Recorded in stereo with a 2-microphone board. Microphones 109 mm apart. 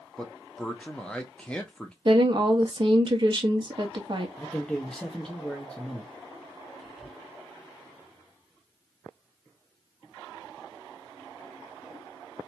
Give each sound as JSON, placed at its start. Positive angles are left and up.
{"t": 0.2, "sound": "a man speaking", "side_deg": 10, "distance_m": 0.7}
{"t": 2.0, "sound": "a woman speaking", "side_deg": -45, "distance_m": 0.8}
{"t": 4.4, "sound": "a man speaking", "side_deg": 5, "distance_m": 0.7}
{"t": 6.8, "sound": "whispering", "side_deg": 0, "distance_m": 1.9}